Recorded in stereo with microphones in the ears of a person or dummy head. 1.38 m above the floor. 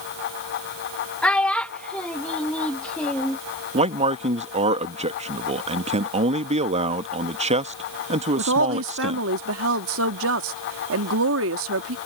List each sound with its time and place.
1.2 s a child speaking: 10° left (ahead or behind)
3.7 s a man speaking: 35° right (ahead or behind)
8.4 s a woman speaking: 80° right